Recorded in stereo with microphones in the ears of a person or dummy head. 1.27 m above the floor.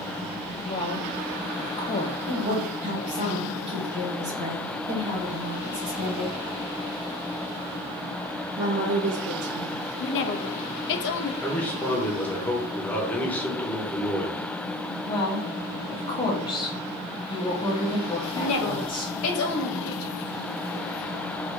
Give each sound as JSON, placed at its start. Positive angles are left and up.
{"t": 0.7, "sound": "a woman speaking", "side_deg": 25, "distance_m": 0.6}
{"t": 2.3, "sound": "a woman speaking", "side_deg": -40, "distance_m": 1.3}
{"t": 8.6, "sound": "a woman speaking", "side_deg": -70, "distance_m": 1.4}
{"t": 10.0, "sound": "a woman speaking", "side_deg": 55, "distance_m": 0.5}
{"t": 11.4, "sound": "a man speaking", "side_deg": 5, "distance_m": 0.8}
{"t": 15.1, "sound": "a woman speaking", "side_deg": 30, "distance_m": 0.9}
{"t": 18.3, "sound": "a woman speaking", "side_deg": 80, "distance_m": 1.0}